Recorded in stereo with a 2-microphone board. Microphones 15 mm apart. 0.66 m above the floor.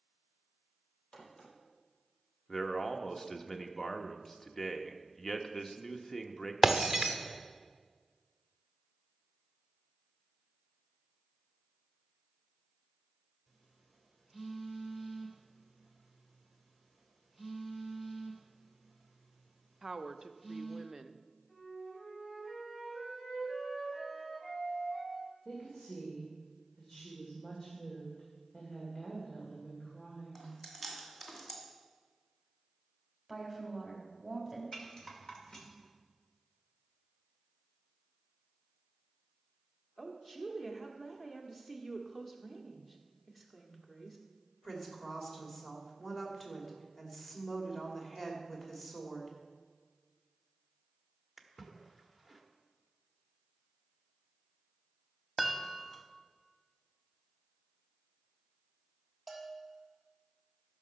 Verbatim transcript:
There are almost as many barrooms today, yet this new thing breaks. Power to free women. They could see that she was much moved and had evidently been crying. Fire from the water. Warmth and Oh, Julia, how glad I am to see you at close range, exclaimed Grace. Prince crossed himself, went up to it, and smote it on the head with his sword.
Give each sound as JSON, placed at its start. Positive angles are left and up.
{"t": 1.1, "sound": "a crack", "side_deg": 80, "distance_m": 3.5}
{"t": 2.5, "sound": "a man speaking", "side_deg": 40, "distance_m": 1.0}
{"t": 6.6, "sound": "breaking glass", "side_deg": -10, "distance_m": 0.9}
{"t": 13.5, "sound": "a phone buzzing", "side_deg": 5, "distance_m": 3.5}
{"t": 19.8, "sound": "a woman speaking", "side_deg": -30, "distance_m": 0.6}
{"t": 21.5, "sound": "a flute", "side_deg": 50, "distance_m": 3.5}
{"t": 25.4, "sound": "a woman speaking", "side_deg": 60, "distance_m": 2.5}
{"t": 30.4, "sound": "chewing", "side_deg": 35, "distance_m": 2.5}
{"t": 33.3, "sound": "a woman speaking", "side_deg": -15, "distance_m": 2.0}
{"t": 34.7, "sound": "a rattle", "side_deg": 30, "distance_m": 2.0}
{"t": 40.0, "sound": "a woman speaking", "side_deg": 0, "distance_m": 1.7}
{"t": 44.6, "sound": "a woman speaking", "side_deg": 25, "distance_m": 2.5}
{"t": 51.4, "sound": "a splash", "side_deg": -5, "distance_m": 1.2}
{"t": 55.4, "sound": "a chime", "side_deg": 20, "distance_m": 1.1}
{"t": 59.3, "sound": "a bell", "side_deg": 0, "distance_m": 3.0}